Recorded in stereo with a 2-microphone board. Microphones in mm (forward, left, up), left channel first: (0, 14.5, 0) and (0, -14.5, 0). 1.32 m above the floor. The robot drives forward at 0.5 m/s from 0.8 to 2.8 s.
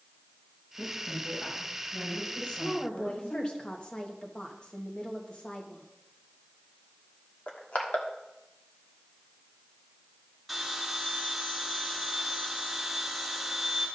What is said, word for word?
The smaller boy first caught sight of the box in the middle of the sidewalk.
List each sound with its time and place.
0.8 s a woman speaking: 90° left, 5 m; by 3.4 s 75° left (ahead or behind), 5 m
2.4 s a woman speaking: 30° left (ahead or behind), 1.4 m; by 5.8 s 35° left (ahead or behind), 1.2 m
7.5 s crushing: 55° left (ahead or behind), 1.3 m
10.5 s a bell: 5° left (ahead or behind), 2.5 m